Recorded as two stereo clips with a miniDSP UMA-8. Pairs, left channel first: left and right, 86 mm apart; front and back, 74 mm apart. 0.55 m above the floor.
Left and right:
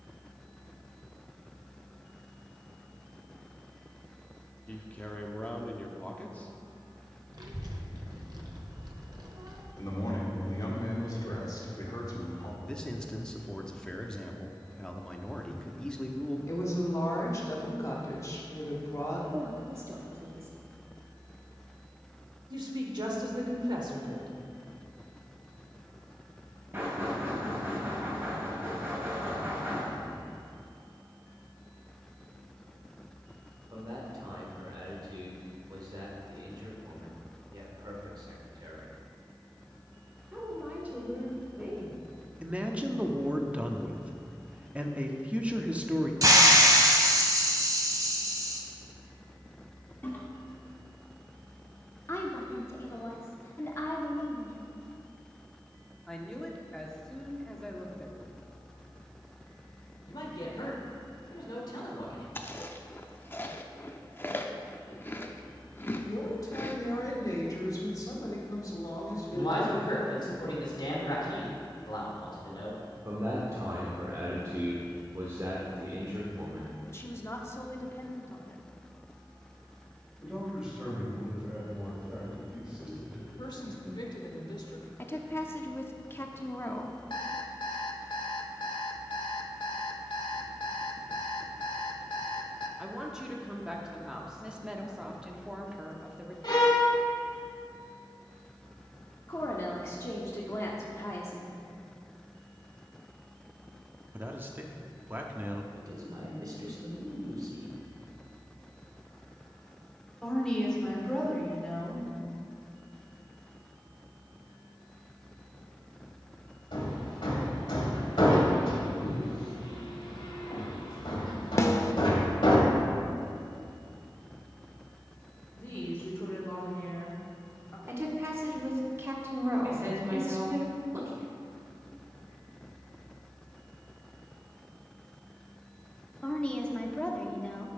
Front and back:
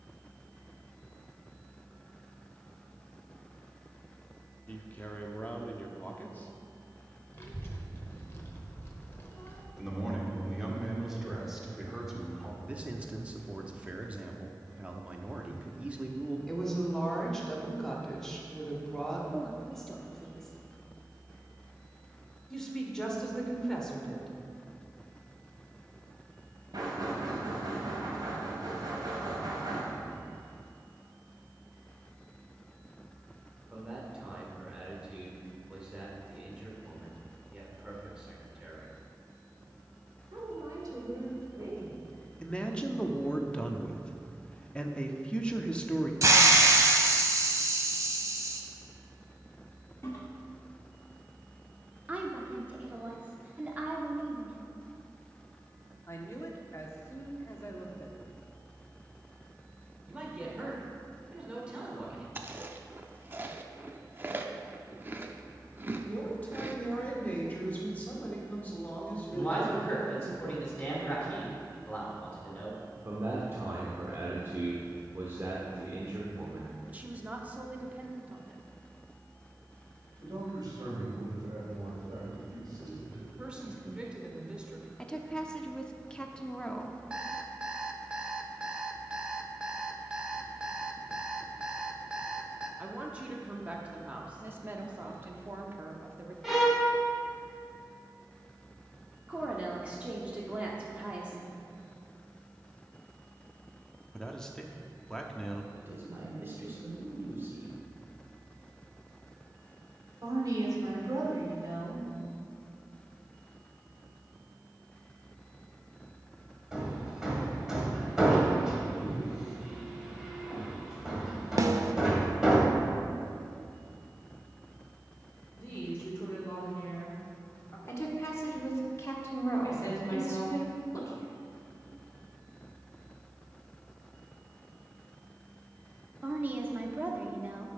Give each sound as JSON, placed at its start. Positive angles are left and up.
{"t": 4.7, "sound": "a man speaking", "azimuth_deg": 35, "distance_m": 0.9}
{"t": 7.3, "sound": "a child speaking", "azimuth_deg": -55, "distance_m": 1.1}
{"t": 9.8, "sound": "a man speaking", "azimuth_deg": 100, "distance_m": 1.7}
{"t": 12.6, "sound": "a man speaking", "azimuth_deg": 155, "distance_m": 0.8}
{"t": 16.5, "sound": "a woman speaking", "azimuth_deg": 80, "distance_m": 1.5}
{"t": 19.3, "sound": "a woman speaking", "azimuth_deg": -80, "distance_m": 0.7}
{"t": 22.5, "sound": "a woman speaking", "azimuth_deg": -80, "distance_m": 1.5}
{"t": 26.7, "sound": "knocking", "azimuth_deg": -150, "distance_m": 2.5}
{"t": 33.7, "sound": "a man speaking", "azimuth_deg": -105, "distance_m": 2.0}
{"t": 40.3, "sound": "a woman speaking", "azimuth_deg": -160, "distance_m": 1.9}
{"t": 42.4, "sound": "a man speaking", "azimuth_deg": -50, "distance_m": 0.7}
{"t": 46.2, "sound": "a hiss", "azimuth_deg": -135, "distance_m": 1.2}
{"t": 50.0, "sound": "a toilet flushing", "azimuth_deg": 30, "distance_m": 1.7}
{"t": 52.1, "sound": "a woman speaking", "azimuth_deg": 125, "distance_m": 0.8}
{"t": 56.1, "sound": "a man speaking", "azimuth_deg": 10, "distance_m": 1.1}
{"t": 60.1, "sound": "a man speaking", "azimuth_deg": 105, "distance_m": 2.0}
{"t": 62.4, "sound": "chewing", "azimuth_deg": 140, "distance_m": 0.6}
{"t": 66.0, "sound": "a man speaking", "azimuth_deg": 65, "distance_m": 1.8}
{"t": 69.3, "sound": "a man speaking", "azimuth_deg": 75, "distance_m": 2.5}
{"t": 73.0, "sound": "a man speaking", "azimuth_deg": -130, "distance_m": 1.1}
{"t": 76.9, "sound": "a woman speaking", "azimuth_deg": 125, "distance_m": 0.8}
{"t": 80.2, "sound": "a man speaking", "azimuth_deg": -170, "distance_m": 3.0}
{"t": 83.4, "sound": "a woman speaking", "azimuth_deg": 105, "distance_m": 1.5}
{"t": 85.0, "sound": "a woman speaking", "azimuth_deg": 70, "distance_m": 0.7}
{"t": 87.1, "sound": "an alarm clock", "azimuth_deg": 105, "distance_m": 0.8}
{"t": 92.8, "sound": "a woman speaking", "azimuth_deg": -155, "distance_m": 1.0}
{"t": 94.4, "sound": "a woman speaking", "azimuth_deg": -160, "distance_m": 0.9}
{"t": 96.4, "sound": "a violin", "azimuth_deg": 95, "distance_m": 2.0}
{"t": 99.3, "sound": "a woman speaking", "azimuth_deg": 120, "distance_m": 1.0}
{"t": 104.1, "sound": "a man speaking", "azimuth_deg": -70, "distance_m": 0.7}
{"t": 105.7, "sound": "a man speaking", "azimuth_deg": -125, "distance_m": 1.6}
{"t": 110.2, "sound": "a woman speaking", "azimuth_deg": 170, "distance_m": 2.0}
{"t": 116.7, "sound": "hammering", "azimuth_deg": 100, "distance_m": 1.9}
{"t": 121.6, "sound": "a snare drum", "azimuth_deg": 145, "distance_m": 0.5}
{"t": 125.5, "sound": "a woman speaking", "azimuth_deg": 45, "distance_m": 1.4}
{"t": 127.9, "sound": "a woman speaking", "azimuth_deg": -40, "distance_m": 1.4}
{"t": 129.6, "sound": "a woman speaking", "azimuth_deg": -40, "distance_m": 2.0}
{"t": 136.2, "sound": "a woman speaking", "azimuth_deg": 155, "distance_m": 0.8}